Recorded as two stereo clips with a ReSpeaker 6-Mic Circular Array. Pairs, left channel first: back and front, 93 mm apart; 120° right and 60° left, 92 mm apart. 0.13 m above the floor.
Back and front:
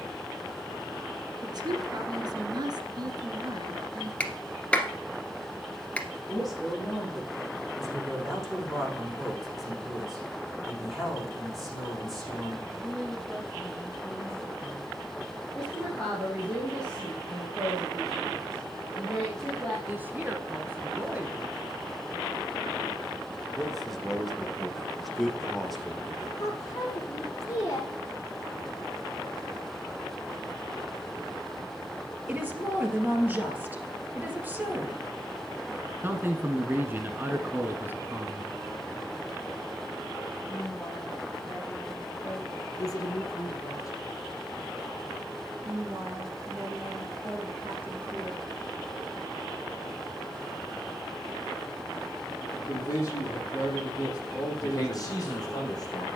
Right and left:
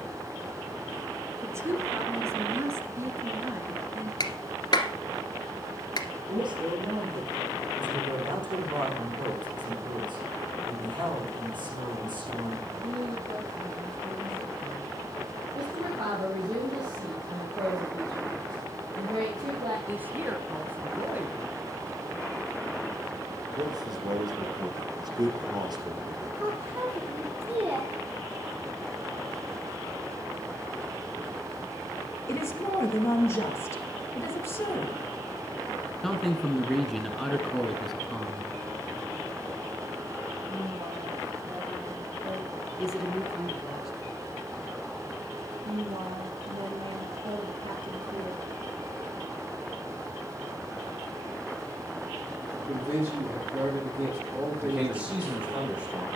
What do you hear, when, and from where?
1.4 s a woman speaking: 10° left, 1.9 m
4.2 s a clap: 110° right, 1.8 m
6.3 s a woman speaking: 90° left, 7 m
7.8 s a man speaking: 90° left, 7.5 m
12.7 s a woman speaking: 90° left, 5 m
15.5 s a woman speaking: 95° left, 5 m
19.9 s a woman speaking: 30° left, 1.2 m
23.6 s a man speaking: 90° left, 2.5 m
26.4 s a woman speaking: 125° left, 7 m
32.3 s a woman speaking: 65° right, 2.5 m
36.0 s a man speaking: 35° right, 1.3 m
40.5 s a woman speaking: 120° left, 6 m
42.8 s a man speaking: 145° left, 3 m
45.6 s a woman speaking: 65° left, 2.5 m
52.4 s a man speaking: 125° left, 6.5 m
54.6 s a man speaking: 135° left, 5.5 m